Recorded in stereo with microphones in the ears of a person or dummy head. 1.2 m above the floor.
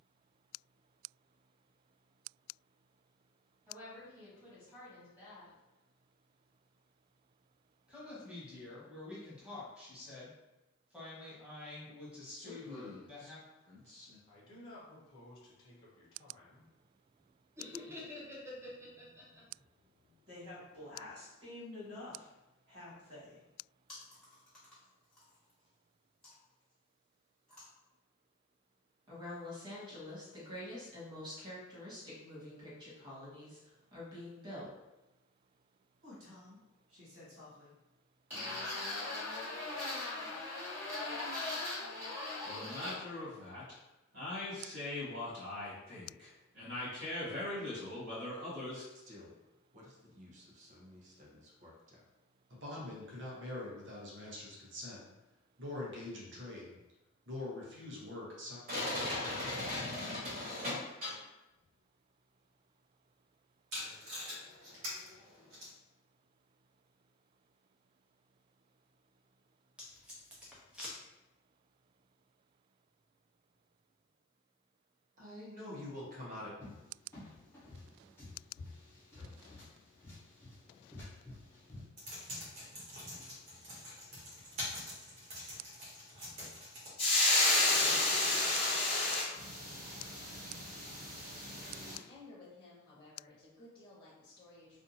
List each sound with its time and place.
3.7 s a woman speaking: 10° right (ahead or behind), 1.1 m
7.9 s a woman speaking: 10° right (ahead or behind), 1.1 m
12.4 s a man speaking: 75° right (ahead or behind), 1.5 m
14.3 s a man speaking: 25° left (ahead or behind), 0.8 m
17.6 s laughter: 15° right (ahead or behind), 0.8 m
20.3 s a woman speaking: 60° right (ahead or behind), 1.4 m
23.9 s chewing: centre (ahead or behind), 0.9 m
29.1 s a woman speaking: 30° right (ahead or behind), 1.5 m
36.0 s a man speaking: 75° right (ahead or behind), 1.4 m
38.3 s a zipper: 15° right (ahead or behind), 1.2 m
42.5 s a man speaking: 75° right (ahead or behind), 1.5 m
49.0 s a man speaking: 35° right (ahead or behind), 0.6 m
52.5 s a man speaking: 60° right (ahead or behind), 0.8 m
58.7 s a rattle: 50° right (ahead or behind), 1.1 m
63.7 s tape being pulled: 65° right (ahead or behind), 1.3 m
69.8 s tape being pulled: 5° right (ahead or behind), 0.6 m
75.2 s a man speaking: 50° right (ahead or behind), 0.8 m
76.6 s a cupboard door: 15° left (ahead or behind), 0.9 m
82.0 s typing on a keyboard: 35° right (ahead or behind), 0.9 m
87.0 s frying: 35° left (ahead or behind), 1.2 m
89.3 s ticking: 50° right (ahead or behind), 0.7 m
92.1 s a woman speaking: 25° left (ahead or behind), 0.9 m